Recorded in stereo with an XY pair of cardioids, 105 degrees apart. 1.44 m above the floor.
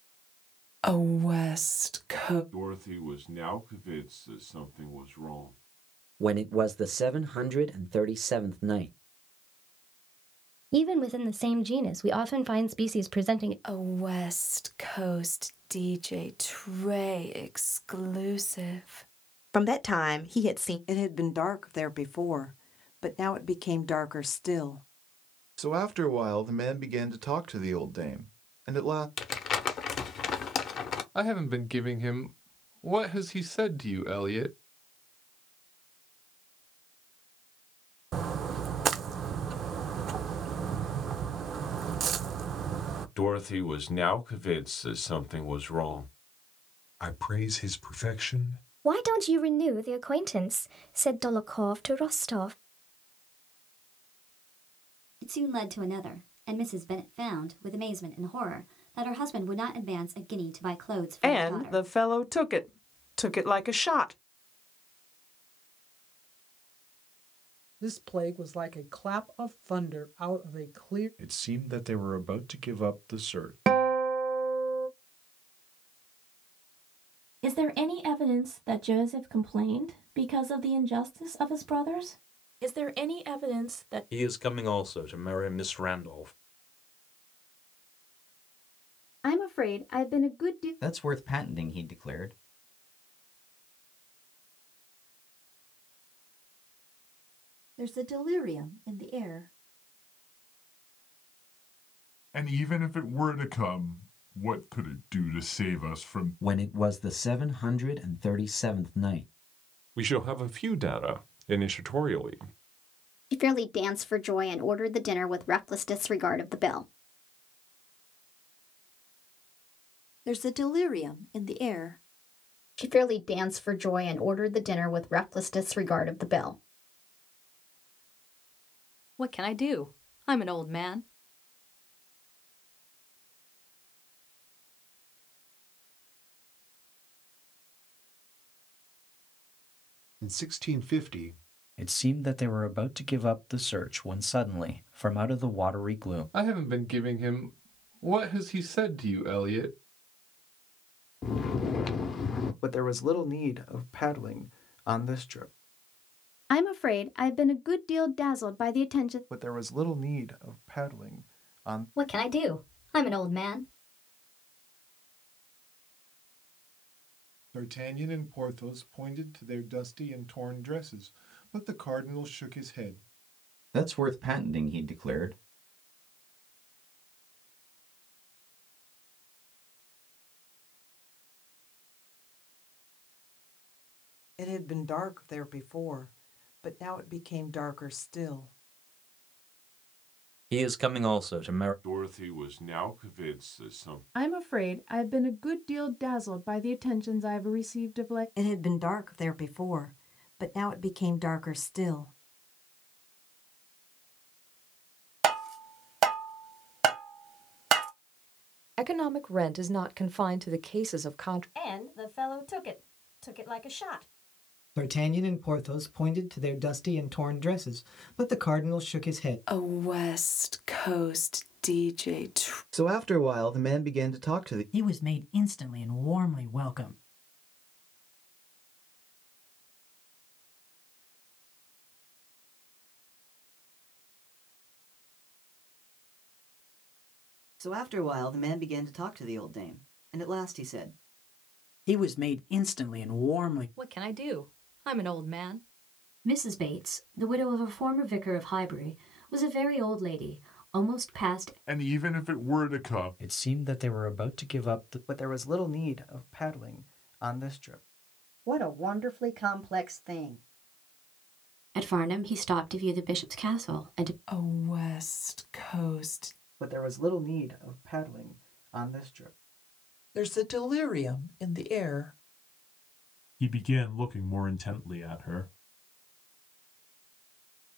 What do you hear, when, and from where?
0.8 s a woman speaking: 20° left, 0.7 m; by 2.4 s 70° right, 1.1 m
2.5 s a man speaking: 65° right, 1.0 m
6.2 s a man speaking: 60° right, 0.7 m
10.7 s a woman speaking: 35° right, 0.6 m
13.6 s a woman speaking: 5° right, 0.6 m
19.5 s a woman speaking: 20° left, 0.5 m
20.9 s a woman speaking: 50° left, 0.5 m
25.6 s a man speaking: 65° right, 0.7 m
29.2 s crumpling: 60° left, 0.7 m
31.1 s a man speaking: 5° right, 0.6 m
38.1 s a splash: 60° right, 0.5 m
43.2 s a man speaking: 55° left, 0.8 m
47.0 s a man speaking: 35° left, 0.8 m
48.9 s a woman speaking: 25° right, 0.6 m
55.2 s a woman speaking: 70° right, 1.1 m
61.2 s a woman speaking: 25° left, 0.6 m
67.8 s a woman speaking: 55° right, 0.7 m
71.2 s a man speaking: 65° right, 0.8 m
73.7 s a guitar: 55° right, 0.7 m
77.4 s a woman speaking: 60° right, 0.9 m
82.6 s a woman speaking: 45° right, 0.6 m
84.1 s a man speaking: 50° left, 0.8 m
89.2 s a woman speaking: 60° left, 0.7 m
90.8 s a man speaking: 45° left, 1.0 m
97.8 s a woman speaking: 65° right, 1.0 m
102.3 s a man speaking: 40° left, 1.0 m
106.4 s a man speaking: 45° left, 1.0 m
110.0 s a man speaking: 50° right, 0.5 m
113.3 s a woman speaking: 60° left, 0.6 m
120.3 s a woman speaking: 55° left, 0.6 m
122.8 s a woman speaking: 50° left, 0.8 m
129.2 s a woman speaking: 30° left, 0.5 m
140.2 s a man speaking: 65° right, 1.0 m
141.8 s a man speaking: 15° left, 0.7 m
146.3 s a man speaking: 65° right, 0.9 m
151.2 s snoring: 50° left, 0.6 m
152.6 s a man speaking: 70° left, 0.7 m
156.5 s a woman speaking: 65° left, 0.6 m
159.3 s a man speaking: 20° right, 0.6 m
162.0 s a woman speaking: 40° left, 0.8 m
167.5 s a man speaking: 65° right, 0.9 m
173.7 s a man speaking: 55° right, 0.8 m
184.4 s a woman speaking: 60° left, 0.8 m
190.5 s a man speaking: 40° right, 0.6 m
191.8 s a man speaking: 70° right, 1.1 m
194.2 s a woman speaking: 5° right, 0.6 m
198.4 s a woman speaking: 35° left, 0.9 m
205.2 s tapping: 70° right, 0.9 m
208.8 s a woman speaking: 45° right, 0.5 m
211.6 s a woman speaking: 40° left, 0.9 m
214.8 s a man speaking: 35° left, 1.0 m
219.5 s a woman speaking: 55° left, 0.5 m
222.7 s a man speaking: 40° right, 0.5 m
224.7 s a man speaking: 40° left, 1.0 m
237.6 s a man speaking: 65° right, 1.1 m
241.9 s a man speaking: 60° left, 0.6 m
243.8 s a woman speaking: 65° right, 0.7 m
246.2 s a woman speaking: 70° right, 1.1 m
251.7 s a man speaking: 30° left, 0.8 m
253.2 s a man speaking: 35° left, 0.8 m
255.1 s a man speaking: 35° left, 0.8 m
258.5 s a woman speaking: 65° right, 0.9 m
261.8 s a woman speaking: 65° right, 1.0 m
264.3 s a woman speaking: 45° left, 1.0 m
266.6 s a man speaking: 70° right, 1.0 m
270.1 s a woman speaking: 50° left, 0.8 m
273.4 s a man speaking: 40° left, 1.0 m